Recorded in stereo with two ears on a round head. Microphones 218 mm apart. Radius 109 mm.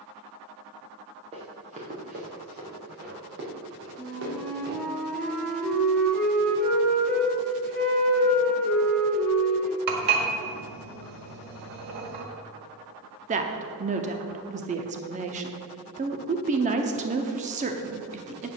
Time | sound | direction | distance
1.3 | running footsteps | 25° right (ahead or behind) | 2.5 m
4.0 | a flute | 5° left (ahead or behind) | 2.5 m
9.9 | dishes clattering | 40° right (ahead or behind) | 1.8 m
13.3 | a woman speaking | 30° right (ahead or behind) | 0.8 m